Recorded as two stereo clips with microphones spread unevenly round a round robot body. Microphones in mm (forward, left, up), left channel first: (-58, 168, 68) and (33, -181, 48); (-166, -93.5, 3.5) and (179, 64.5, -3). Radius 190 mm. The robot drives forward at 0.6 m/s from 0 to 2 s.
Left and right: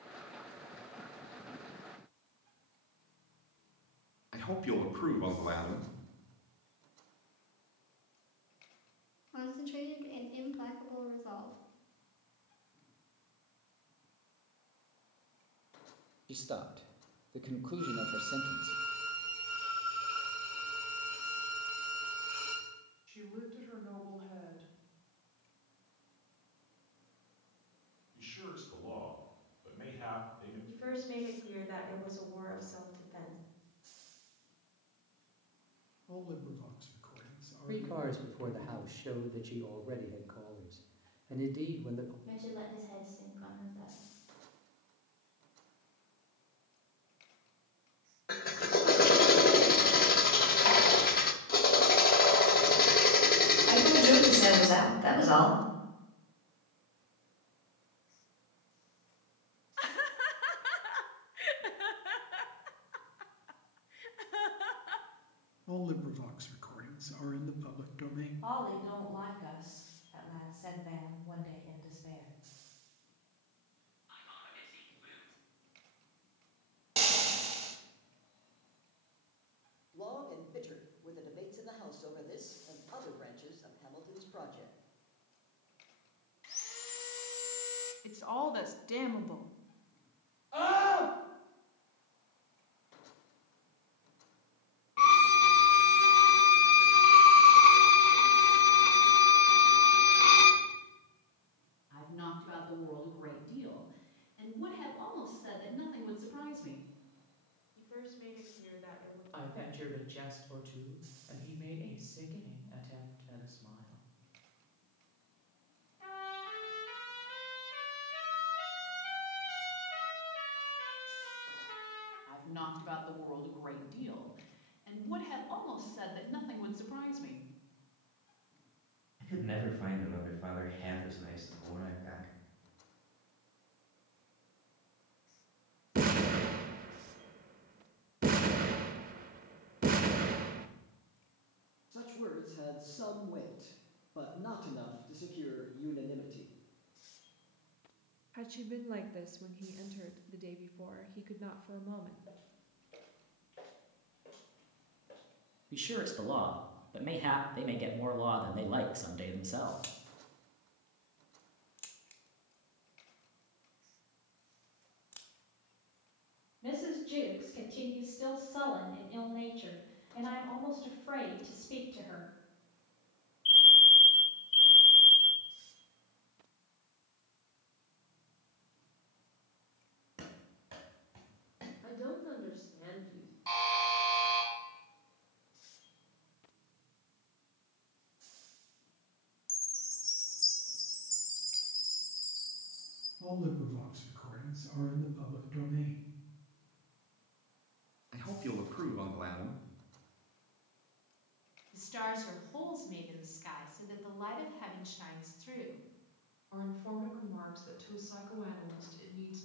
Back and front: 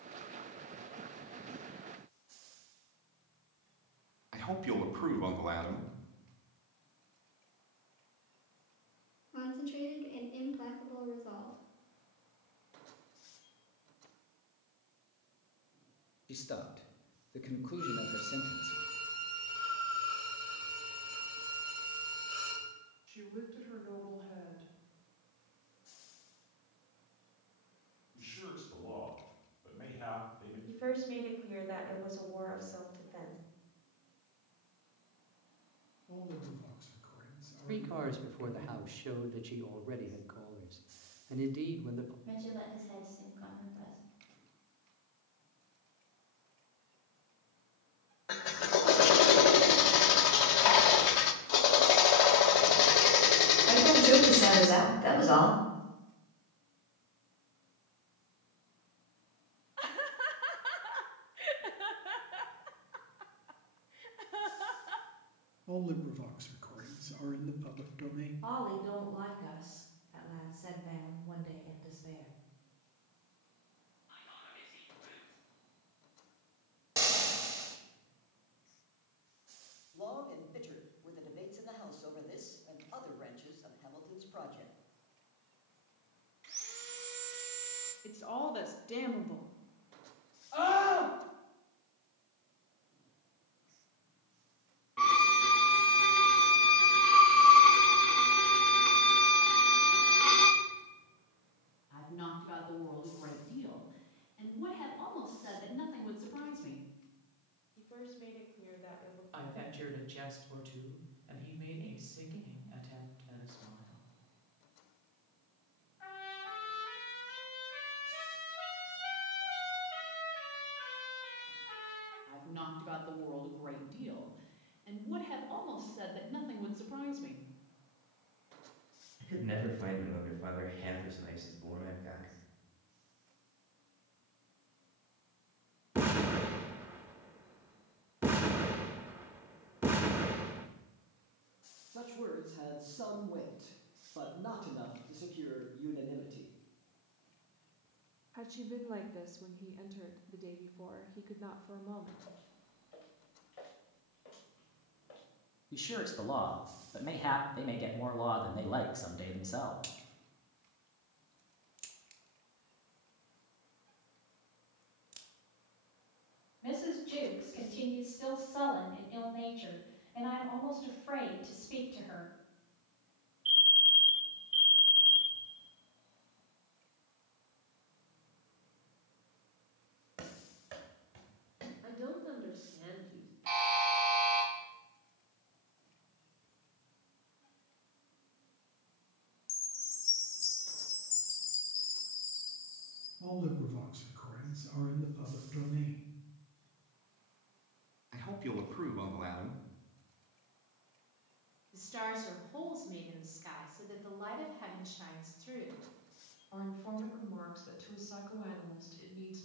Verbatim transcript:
I hope you'll approve, Uncle Adam. Concentrated and implacable resolve. She stopped. The conclusion of her sentence. She lifted her noble head. Be sure it's the law, but mayhap they may... He first made it clear that it was a war of self-defense. Three cars before the house showed that she already had callers. And indeed, when the... Reggie let his head sink on her breast. I thought the triplet sound was out, that was all. All LibriVox recordings are in the public domain. Ollie don't like us, at last said Van one day in despair. I'm on a missing booth. Long and bitter were the debates in the House over this and other branches of Hamilton's project. It's all that's damnable. Oh! I've knocked about the world a great deal, and would have almost said that nothing would surprise me. He first made it clear that it was... I ventured a jest or two, and he made a sickening attempt at a smile. I've knocked about the world a great deal, and would have almost said that nothing would surprise me. I could never find a lovely father half as nice as the one I've got. Such words had some weight, but not enough to secure unanimity. Had she been like this when he entered the day before, he could not for a moment. Be sure it's the law, but mayhap they may get more law than they like some day themselves. Missus Jukes continues still sullen and ill-natured, and I am almost afraid to speak to her. I don't understand you. All LibriVox recordings are in the public domain. I hope you'll approve, Uncle Adam. The stars are holes made in the sky so that the light of heaven shines through. Our informant remarks that to a psychoanalyst it needs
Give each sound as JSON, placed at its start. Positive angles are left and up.
{"t": 4.3, "sound": "a man speaking", "azimuth_deg": 55, "distance_m": 1.3}
{"t": 9.3, "sound": "a woman speaking", "azimuth_deg": 135, "distance_m": 1.8}
{"t": 16.3, "sound": "a man speaking", "azimuth_deg": -125, "distance_m": 0.8}
{"t": 17.8, "sound": "a violin", "azimuth_deg": 80, "distance_m": 3.5}
{"t": 23.1, "sound": "a woman speaking", "azimuth_deg": 15, "distance_m": 3.5}
{"t": 28.1, "sound": "a man speaking", "azimuth_deg": 120, "distance_m": 3.5}
{"t": 30.7, "sound": "a woman speaking", "azimuth_deg": 45, "distance_m": 3.0}
{"t": 36.1, "sound": "a man speaking", "azimuth_deg": 170, "distance_m": 1.3}
{"t": 37.7, "sound": "a man speaking", "azimuth_deg": 0, "distance_m": 1.0}
{"t": 42.2, "sound": "a woman speaking", "azimuth_deg": 30, "distance_m": 3.5}
{"t": 48.3, "sound": "a drill", "azimuth_deg": 170, "distance_m": 0.6}
{"t": 53.7, "sound": "a woman speaking", "azimuth_deg": 135, "distance_m": 3.5}
{"t": 59.8, "sound": "laughter", "azimuth_deg": 85, "distance_m": 0.6}
{"t": 65.7, "sound": "a man speaking", "azimuth_deg": 70, "distance_m": 0.9}
{"t": 68.4, "sound": "a woman speaking", "azimuth_deg": 75, "distance_m": 1.5}
{"t": 74.1, "sound": "whispering", "azimuth_deg": 140, "distance_m": 1.3}
{"t": 77.0, "sound": "frying", "azimuth_deg": -45, "distance_m": 1.0}
{"t": 79.9, "sound": "a man speaking", "azimuth_deg": -175, "distance_m": 1.6}
{"t": 86.4, "sound": "sawing", "azimuth_deg": 85, "distance_m": 0.7}
{"t": 88.0, "sound": "a woman speaking", "azimuth_deg": 135, "distance_m": 1.0}
{"t": 90.5, "sound": "a scream", "azimuth_deg": 165, "distance_m": 4.5}
{"t": 95.0, "sound": "a violin", "azimuth_deg": 120, "distance_m": 1.1}
{"t": 101.9, "sound": "a woman speaking", "azimuth_deg": 155, "distance_m": 3.5}
{"t": 107.8, "sound": "a woman speaking", "azimuth_deg": 130, "distance_m": 2.0}
{"t": 109.3, "sound": "a woman speaking", "azimuth_deg": 20, "distance_m": 2.5}
{"t": 116.0, "sound": "a trumpet", "azimuth_deg": 175, "distance_m": 3.0}
{"t": 122.3, "sound": "a woman speaking", "azimuth_deg": 95, "distance_m": 2.0}
{"t": 129.2, "sound": "a man speaking", "azimuth_deg": 15, "distance_m": 3.5}
{"t": 135.9, "sound": "an explosion", "azimuth_deg": -50, "distance_m": 0.6}
{"t": 141.9, "sound": "a man speaking", "azimuth_deg": 55, "distance_m": 1.1}
{"t": 148.3, "sound": "a woman speaking", "azimuth_deg": -45, "distance_m": 0.6}
{"t": 152.3, "sound": "footsteps", "azimuth_deg": 165, "distance_m": 4.5}
{"t": 155.7, "sound": "a man speaking", "azimuth_deg": -85, "distance_m": 1.1}
{"t": 159.8, "sound": "a crack", "azimuth_deg": 20, "distance_m": 0.9}
{"t": 166.6, "sound": "a woman speaking", "azimuth_deg": 180, "distance_m": 2.5}
{"t": 173.4, "sound": "a fire alarm", "azimuth_deg": 105, "distance_m": 1.7}
{"t": 180.2, "sound": "running footsteps", "azimuth_deg": -5, "distance_m": 1.9}
{"t": 181.8, "sound": "a woman speaking", "azimuth_deg": 20, "distance_m": 1.8}
{"t": 183.5, "sound": "a buzzer", "azimuth_deg": 25, "distance_m": 3.5}
{"t": 189.5, "sound": "a chime", "azimuth_deg": 165, "distance_m": 2.0}
{"t": 193.2, "sound": "a man speaking", "azimuth_deg": -5, "distance_m": 4.0}
{"t": 198.1, "sound": "a man speaking", "azimuth_deg": -25, "distance_m": 1.5}
{"t": 201.7, "sound": "a woman speaking", "azimuth_deg": 105, "distance_m": 1.9}
{"t": 206.5, "sound": "a woman speaking", "azimuth_deg": 155, "distance_m": 3.5}